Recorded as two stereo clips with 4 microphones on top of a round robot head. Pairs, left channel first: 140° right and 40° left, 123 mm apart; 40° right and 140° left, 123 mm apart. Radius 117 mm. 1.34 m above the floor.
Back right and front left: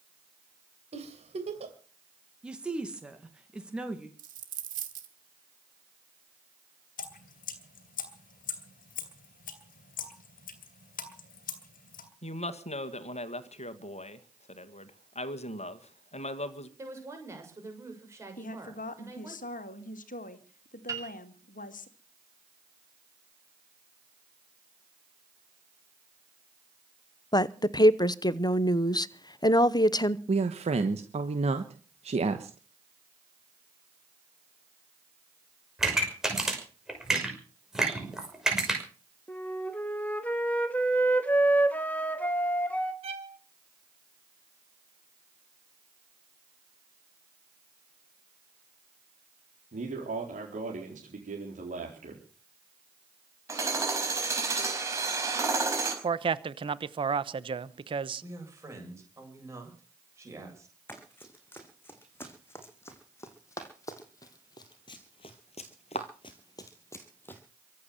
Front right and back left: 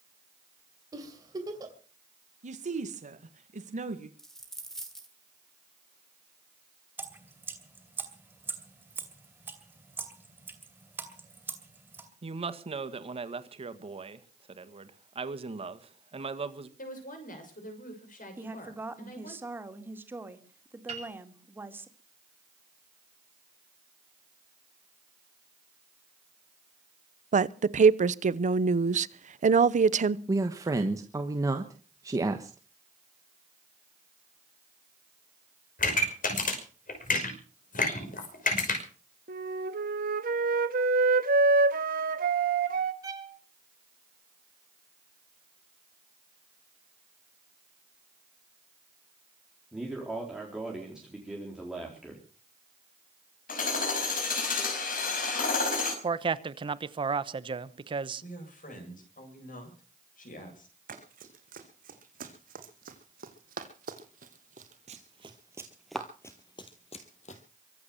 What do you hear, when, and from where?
0.9 s a giggle: 80° left, 3 m
2.4 s a woman speaking: 120° left, 2.0 m
4.2 s a dropped coin: 50° left, 1.2 m
7.0 s dripping: 140° right, 2.5 m
12.2 s a woman speaking: 175° right, 1.9 m
16.8 s a woman speaking: 30° right, 7 m
18.4 s a woman speaking: 145° right, 2.5 m
20.9 s a piano: 105° left, 9 m
27.3 s a woman speaking: 160° left, 0.9 m
30.3 s a man speaking: 75° left, 1.3 m
35.8 s a pop: 45° right, 6 m
39.3 s a flute: 140° left, 1.2 m
43.0 s a violin: 80° left, 3 m
49.7 s a man speaking: 55° left, 4.5 m
53.5 s hammering: 30° right, 5 m
56.0 s a man speaking: 90° left, 0.9 m
58.2 s a man speaking: 30° right, 8 m
60.9 s running footsteps: 145° left, 5 m; by 67.4 s 65° right, 2 m